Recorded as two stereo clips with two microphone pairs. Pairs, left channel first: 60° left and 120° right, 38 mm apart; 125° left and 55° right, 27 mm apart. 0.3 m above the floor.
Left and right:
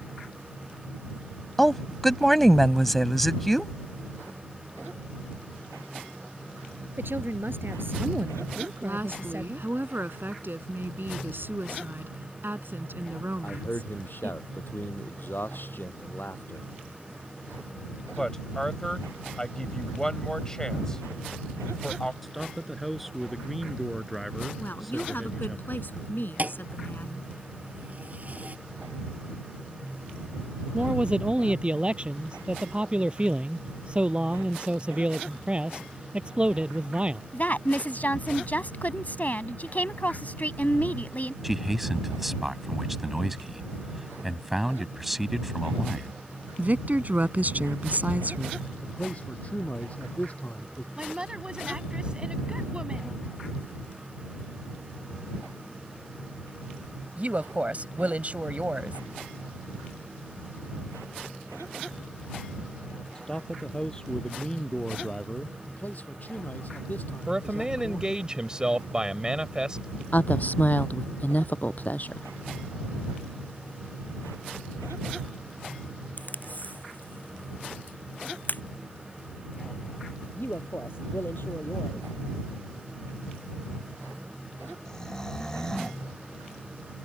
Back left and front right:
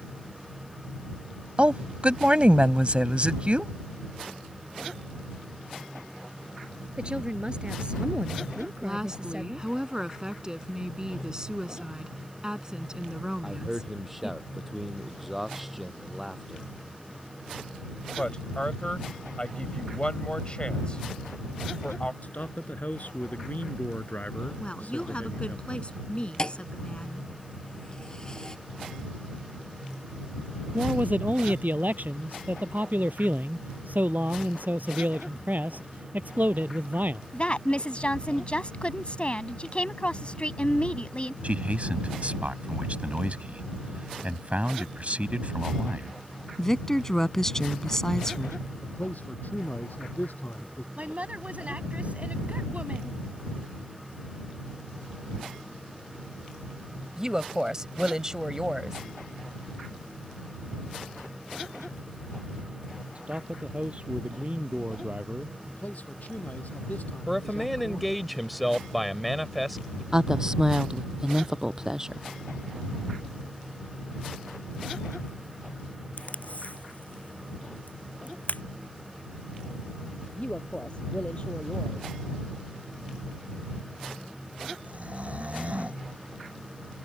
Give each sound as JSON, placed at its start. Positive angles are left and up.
{"t": 1.6, "sound": "a woman speaking", "azimuth_deg": -25}
{"t": 7.0, "sound": "a woman speaking", "azimuth_deg": -105}
{"t": 8.8, "sound": "a woman speaking", "azimuth_deg": -115}
{"t": 13.4, "sound": "a man speaking", "azimuth_deg": 30}
{"t": 18.2, "sound": "a woman speaking", "azimuth_deg": 120}
{"t": 22.2, "sound": "a man speaking", "azimuth_deg": 150}
{"t": 24.6, "sound": "a woman speaking", "azimuth_deg": 80}
{"t": 26.4, "sound": "a thud", "azimuth_deg": -170}
{"t": 30.7, "sound": "a man speaking", "azimuth_deg": -60}
{"t": 37.3, "sound": "a woman speaking", "azimuth_deg": 90}
{"t": 41.4, "sound": "a man speaking", "azimuth_deg": -40}
{"t": 46.6, "sound": "a woman speaking", "azimuth_deg": -160}
{"t": 48.8, "sound": "a man speaking", "azimuth_deg": 110}
{"t": 51.0, "sound": "a woman speaking", "azimuth_deg": -60}
{"t": 57.2, "sound": "a woman speaking", "azimuth_deg": -110}
{"t": 63.1, "sound": "a man speaking", "azimuth_deg": -10}
{"t": 65.7, "sound": "a man speaking", "azimuth_deg": 100}
{"t": 67.3, "sound": "a man speaking", "azimuth_deg": -140}
{"t": 70.1, "sound": "a woman speaking", "azimuth_deg": 15}
{"t": 76.2, "sound": "tape being pulled", "azimuth_deg": 100}
{"t": 80.3, "sound": "a woman speaking", "azimuth_deg": 75}
{"t": 84.8, "sound": "snoring", "azimuth_deg": -15}